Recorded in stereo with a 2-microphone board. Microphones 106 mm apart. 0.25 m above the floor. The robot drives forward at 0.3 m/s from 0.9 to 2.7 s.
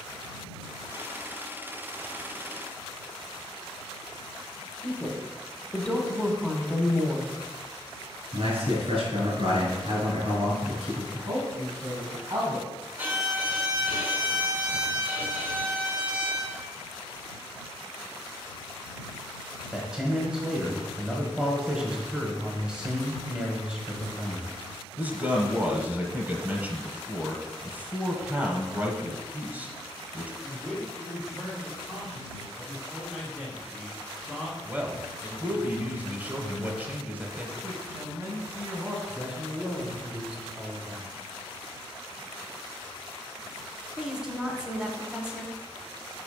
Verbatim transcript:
Keep it, but don't work on it anymore. When I see a fresh pair of riding, I wonder how long to keep it. Hope you play with the album. That ten minutes later, another politician occurred on the same narrow strip of land. This gun was, as I think I've mentioned before, a four-pound rifle piece. With which to return to consciousness of his own identity, thought, well, it will be used to show him what changes at that quick. And then you see your heart that you will introduce all of that. Please do not say that, Professor.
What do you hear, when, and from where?
4.8 s a woman speaking: 15° left (ahead or behind), 1.0 m
8.3 s a man speaking: 60° right (ahead or behind), 3 m
11.1 s a man speaking: 40° right (ahead or behind), 2 m
13.0 s a violin: 15° right (ahead or behind), 1.7 m
19.7 s a man speaking: 5° right (ahead or behind), 1.2 m
25.0 s a man speaking: 15° right (ahead or behind), 0.9 m
30.4 s a man speaking: 5° right (ahead or behind), 2.0 m
34.6 s a man speaking: 15° right (ahead or behind), 1.1 m
37.6 s a woman speaking: 20° right (ahead or behind), 1.7 m
39.1 s a man speaking: 5° right (ahead or behind), 1.6 m
44.0 s a woman speaking: 5° right (ahead or behind), 1.0 m